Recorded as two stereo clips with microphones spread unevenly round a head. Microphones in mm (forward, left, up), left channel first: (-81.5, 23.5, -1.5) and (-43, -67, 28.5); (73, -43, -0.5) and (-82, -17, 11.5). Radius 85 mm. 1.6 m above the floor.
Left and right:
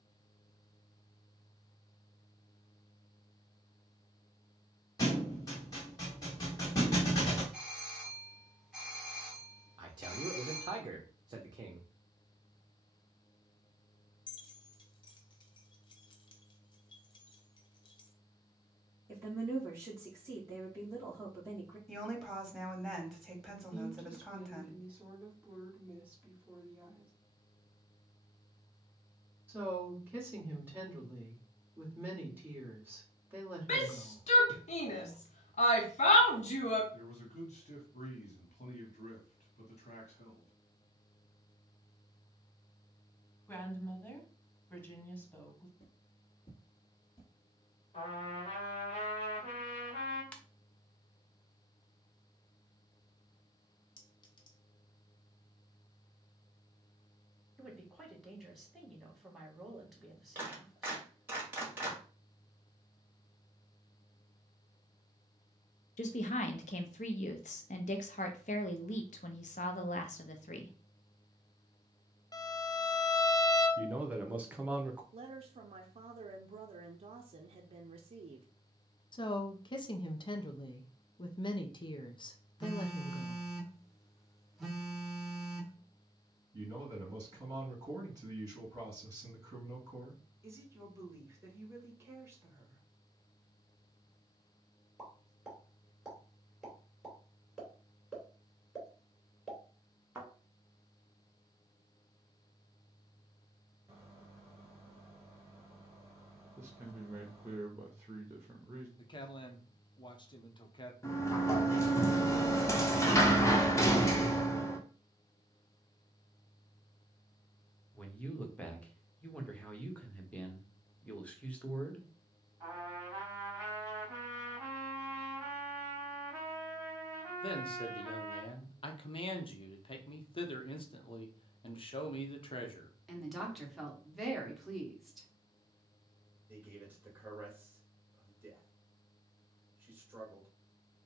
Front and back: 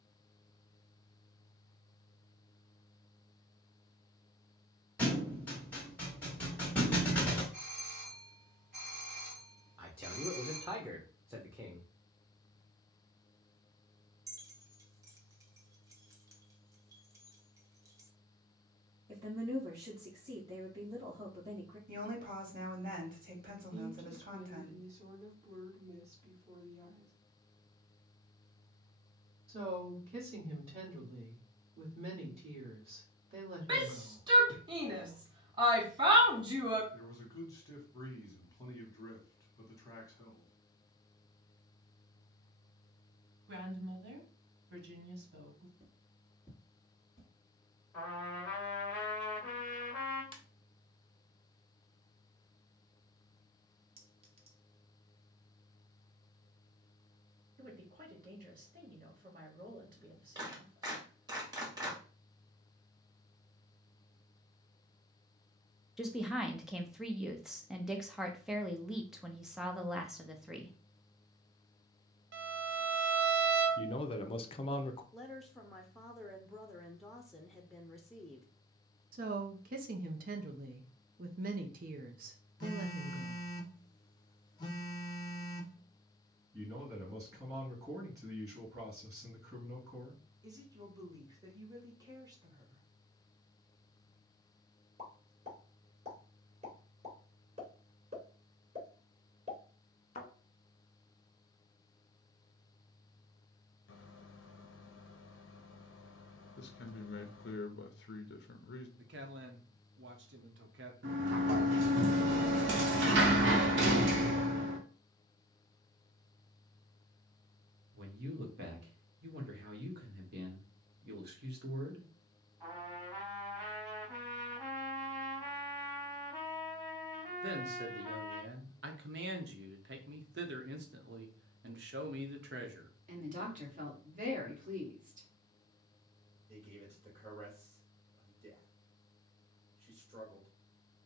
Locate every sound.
5.0 s a thud: 65° left, 1.4 m
7.5 s a doorbell: 150° right, 2.5 m
9.8 s a man speaking: 115° right, 0.8 m
14.3 s keys jangling: 130° left, 0.7 m
19.1 s a woman speaking: 125° right, 1.8 m
21.9 s a woman speaking: 155° right, 2 m
23.7 s a woman speaking: 140° right, 1.9 m
29.5 s a woman speaking: 135° right, 2.0 m
33.7 s a shout: 105° left, 1.1 m
36.9 s a man speaking: 65° left, 1.2 m
43.5 s a woman speaking: 175° right, 1.5 m
45.8 s footsteps: 145° left, 1.7 m; by 47.3 s 85° left, 1.7 m
47.9 s a trumpet: 75° left, 1.5 m
50.3 s a ringtone: 155° right, 0.7 m
54.0 s a clink: 155° left, 1.0 m
57.6 s a woman speaking: 155° right, 2.5 m
60.4 s a clap: 125° right, 2.0 m
66.0 s a woman speaking: 85° left, 0.6 m
72.3 s a violin: 170° left, 0.6 m
73.8 s a man speaking: 40° right, 0.5 m
75.1 s a woman speaking: 100° right, 0.6 m
79.1 s a woman speaking: 160° left, 0.6 m
82.6 s a phone buzzing: 30° right, 0.8 m
86.5 s a man speaking: 120° right, 2.5 m
90.4 s a woman speaking: 125° right, 1.6 m
95.0 s a pop: 145° right, 2.5 m
100.2 s a thud: 25° right, 1.1 m
103.9 s a microwave: 5° left, 0.7 m
106.6 s a man speaking: 15° left, 0.6 m
109.0 s a man speaking: 160° left, 0.9 m
111.0 s a sliding door: 175° left, 1.0 m
117.9 s a man speaking: 170° right, 1.3 m
122.6 s a trumpet: 120° right, 2.5 m
127.4 s a man speaking: 150° left, 0.9 m
133.1 s a woman speaking: 150° right, 1.6 m
136.5 s a man speaking: 140° right, 2.5 m